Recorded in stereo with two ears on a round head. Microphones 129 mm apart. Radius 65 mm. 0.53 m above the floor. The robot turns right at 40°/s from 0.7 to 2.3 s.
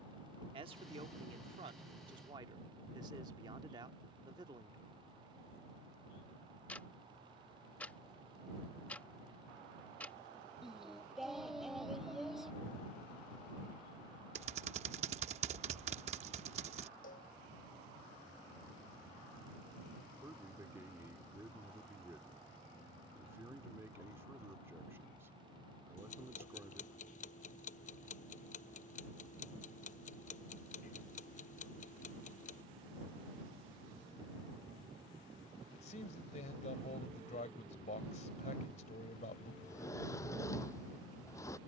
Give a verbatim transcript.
As for the opening in front, which is wider, this is, beyond a doubt, the victualling door. Herbie B K E did never be ridden. And fearing to make any further objections, I let them describe it. It seems that they had got hold of the dry goods box packing story about me.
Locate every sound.
0.5 s a man speaking: 115° right; by 5.0 s 50° right
6.7 s ticking: 10° left (ahead or behind)
10.6 s singing: centre (ahead or behind)
14.3 s typing on a keyboard: 50° right (ahead or behind)
17.0 s a cowbell: 65° left (ahead or behind)
20.2 s a man speaking: 15° right (ahead or behind)
26.0 s ticking: 60° left (ahead or behind)
35.7 s a man speaking: 55° left (ahead or behind)
39.6 s a sliding door: 25° left (ahead or behind)